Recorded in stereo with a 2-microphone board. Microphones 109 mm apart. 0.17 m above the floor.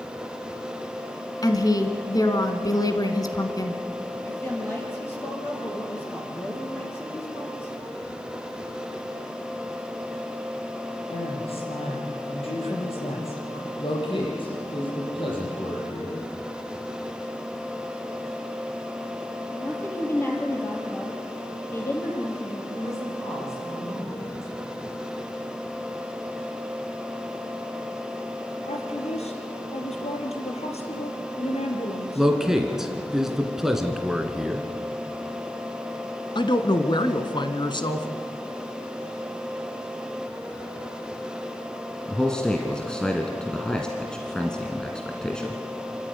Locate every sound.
1.4 s a woman speaking: 35° left (ahead or behind), 1.8 m
4.3 s a woman speaking: 20° left (ahead or behind), 3.5 m
11.1 s a woman speaking: 65° left (ahead or behind), 5.5 m
13.8 s a man speaking: 50° left (ahead or behind), 6 m
19.5 s a woman speaking: 20° left (ahead or behind), 4.5 m
22.7 s a woman speaking: 25° left (ahead or behind), 9.5 m
28.7 s a woman speaking: 70° left (ahead or behind), 3.5 m
32.1 s a man speaking: 5° right (ahead or behind), 2 m
36.4 s a woman speaking: 45° left (ahead or behind), 1.5 m
42.1 s a man speaking: 5° left (ahead or behind), 1.5 m